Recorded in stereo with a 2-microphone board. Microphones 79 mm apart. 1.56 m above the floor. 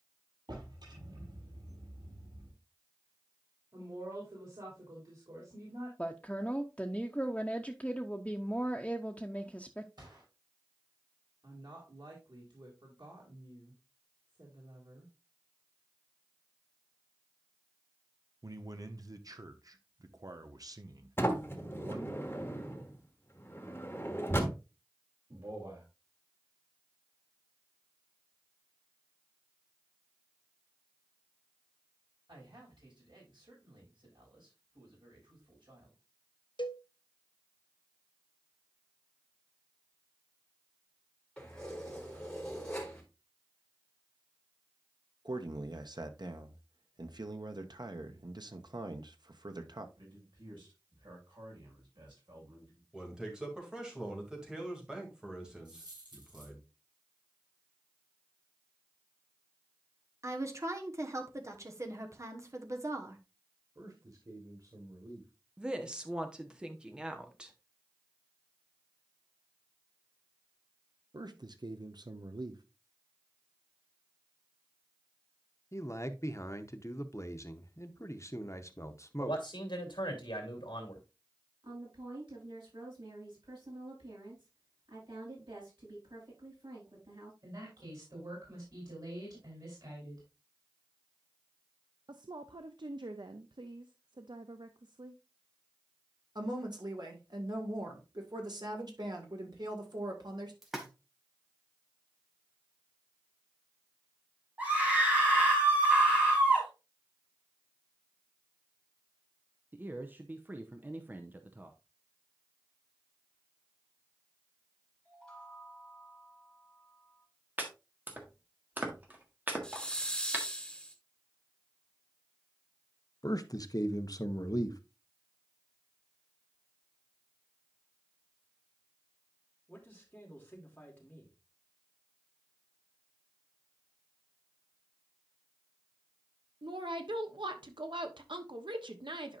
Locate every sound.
0.5 s a drawer: 65° right (ahead or behind), 7.5 m
3.7 s a woman speaking: 70° right (ahead or behind), 3 m
6.0 s a woman speaking: 15° left (ahead or behind), 0.6 m
10.0 s a gunshot: 65° right (ahead or behind), 5 m
11.4 s a woman speaking: 70° right (ahead or behind), 2 m
18.4 s a man speaking: 50° right (ahead or behind), 0.8 m
21.2 s a sliding door: 30° left (ahead or behind), 1.3 m
25.3 s a man speaking: 80° right, 3 m
32.3 s a man speaking: 75° right (ahead or behind), 6.5 m
36.6 s a cowbell: 85° left, 0.6 m
41.4 s keys jangling: 10° left (ahead or behind), 3.5 m
45.2 s a man speaking: 65° right (ahead or behind), 0.9 m
50.0 s a man speaking: 80° right, 6 m
52.9 s a man speaking: 10° right (ahead or behind), 2.5 m
55.6 s a dropped coin: 65° right (ahead or behind), 4.5 m
60.2 s a woman speaking: 40° right (ahead or behind), 1.2 m
63.8 s a man speaking: 45° right (ahead or behind), 1.4 m
65.6 s a woman speaking: 10° right (ahead or behind), 1.2 m
71.1 s a man speaking: 60° right (ahead or behind), 0.8 m
75.7 s a man speaking: 40° left (ahead or behind), 0.7 m
79.2 s a man speaking: 80° left, 2.5 m
81.6 s a woman speaking: 85° right, 7.5 m
87.4 s a woman speaking: 75° right (ahead or behind), 4 m
92.1 s a woman speaking: 70° right (ahead or behind), 0.6 m
96.3 s a woman speaking: 60° right (ahead or behind), 2 m
100.6 s a splash: 5° right (ahead or behind), 1.8 m
104.6 s a scream: 15° right (ahead or behind), 2.5 m
109.7 s a man speaking: 25° right (ahead or behind), 0.6 m
115.0 s a chime: 10° left (ahead or behind), 4.5 m
117.6 s chopping: 25° right (ahead or behind), 1.6 m
119.6 s a hiss: 10° left (ahead or behind), 1.3 m
123.2 s a man speaking: 50° left (ahead or behind), 0.8 m
129.7 s a man speaking: 20° left (ahead or behind), 3 m
136.6 s a woman speaking: 85° right, 1.1 m